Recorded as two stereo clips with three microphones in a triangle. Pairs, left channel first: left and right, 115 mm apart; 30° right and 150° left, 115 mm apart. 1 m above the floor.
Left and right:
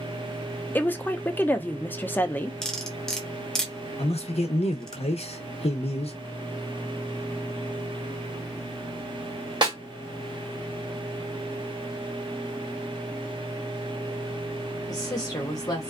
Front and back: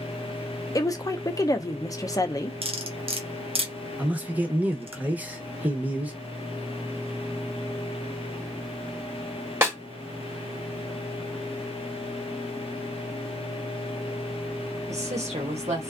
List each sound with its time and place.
0.8 s a woman speaking: 20° left, 0.6 m
2.6 s cutlery clinking: 175° left, 0.6 m
4.0 s a man speaking: 75° left, 0.7 m
9.6 s a snare drum: 140° right, 1.4 m
14.9 s a woman speaking: 145° left, 1.1 m